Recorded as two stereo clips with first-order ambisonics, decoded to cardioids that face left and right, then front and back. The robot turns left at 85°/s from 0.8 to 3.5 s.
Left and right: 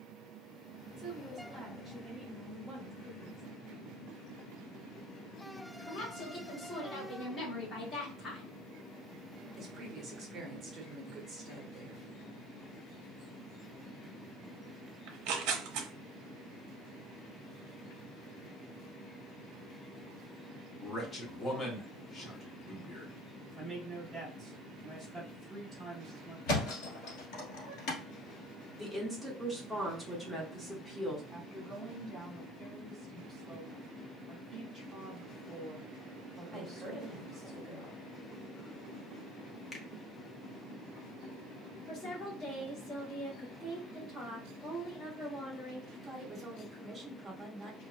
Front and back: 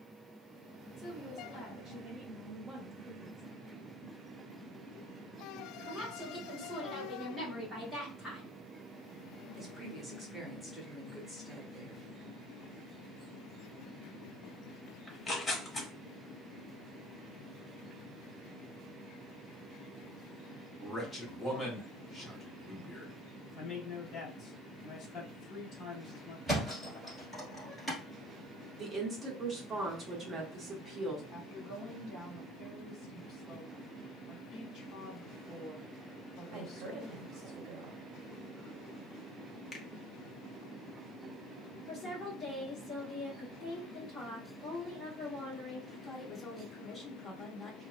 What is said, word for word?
这个来是给你问。Perhaps you'll get them sorted out in your memory by that time. His previous experience stood him in good stead there. Wretched woman, shouted Bluebeard. I make no doubts, and I spent three times as much. The instant response which met this appeal. After going down a fairly steep slope, our feet trod the floor. I certainly still go. For several days, Sylvia could think and talk only of her wandering. Thought it was only permission, Papa, not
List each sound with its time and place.
1.0 s a woman speaking: 65° right, 0.8 m; by 3.4 s 85° left, 0.8 m
5.9 s a woman speaking: 90° left, 1.0 m
9.6 s a woman speaking: 110° right, 0.9 m
15.1 s tearing paper: 75° right, 0.7 m
20.8 s a man speaking: 65° left, 0.7 m
23.6 s a man speaking: straight ahead, 0.7 m
26.5 s a thud: 90° left, 1.3 m
28.8 s a woman speaking: straight behind, 0.7 m
31.3 s a woman speaking: 25° left, 1.4 m
36.5 s a woman speaking: straight behind, 0.8 m
39.7 s a finger snap: 40° left, 0.5 m
41.9 s a woman speaking: 50° left, 1.2 m
45.9 s a woman speaking: 50° right, 0.7 m